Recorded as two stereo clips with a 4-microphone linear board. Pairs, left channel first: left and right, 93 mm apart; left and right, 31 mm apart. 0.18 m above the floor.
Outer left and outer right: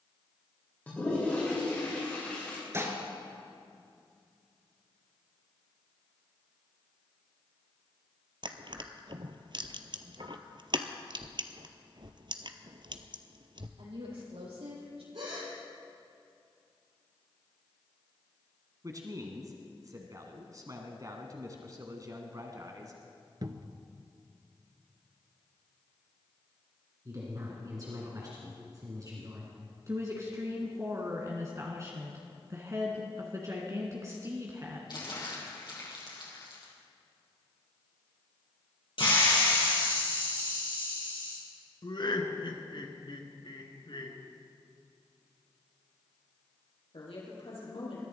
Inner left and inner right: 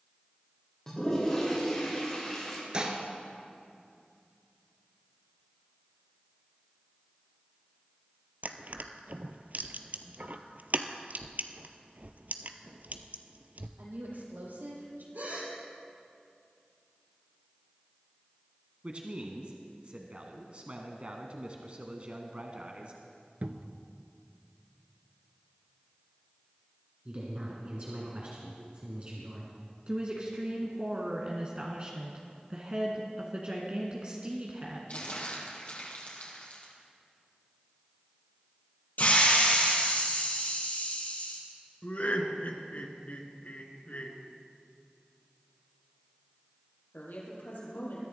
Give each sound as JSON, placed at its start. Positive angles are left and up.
{"t": 0.9, "sound": "a toilet flushing", "side_deg": 15, "distance_m": 6.5}
{"t": 2.7, "sound": "dishes clattering", "side_deg": -30, "distance_m": 1.8}
{"t": 8.4, "sound": "crushing", "side_deg": -55, "distance_m": 0.8}
{"t": 13.8, "sound": "a woman speaking", "side_deg": -80, "distance_m": 5.5}
{"t": 15.1, "sound": "a gasp", "side_deg": -75, "distance_m": 5.5}
{"t": 18.8, "sound": "a man speaking", "side_deg": -40, "distance_m": 1.3}
{"t": 23.4, "sound": "a cupboard door", "side_deg": -45, "distance_m": 0.7}
{"t": 27.1, "sound": "a woman speaking", "side_deg": -35, "distance_m": 2.0}
{"t": 29.9, "sound": "a woman speaking", "side_deg": -35, "distance_m": 1.6}
{"t": 34.9, "sound": "crumpling", "side_deg": 50, "distance_m": 4.5}
{"t": 39.0, "sound": "a hiss", "side_deg": 60, "distance_m": 5.0}
{"t": 41.8, "sound": "laughter", "side_deg": 55, "distance_m": 2.0}
{"t": 46.9, "sound": "a woman speaking", "side_deg": 75, "distance_m": 5.5}